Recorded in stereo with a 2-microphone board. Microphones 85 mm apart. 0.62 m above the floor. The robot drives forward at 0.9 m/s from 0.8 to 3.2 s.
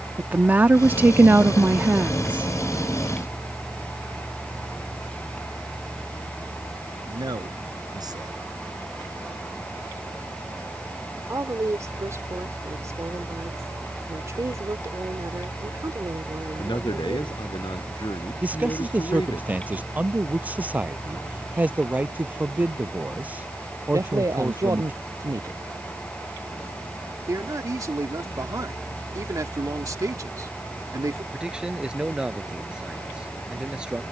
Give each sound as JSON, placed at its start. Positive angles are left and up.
{"t": 0.2, "sound": "a woman speaking", "side_deg": -20}
{"t": 7.1, "sound": "a man speaking", "side_deg": -50}
{"t": 11.3, "sound": "a woman speaking", "side_deg": -35}
{"t": 16.6, "sound": "a man speaking", "side_deg": 65}
{"t": 18.4, "sound": "a man speaking", "side_deg": -15}
{"t": 23.9, "sound": "a man speaking", "side_deg": -40}
{"t": 27.3, "sound": "a man speaking", "side_deg": -40}
{"t": 31.3, "sound": "a man speaking", "side_deg": -10}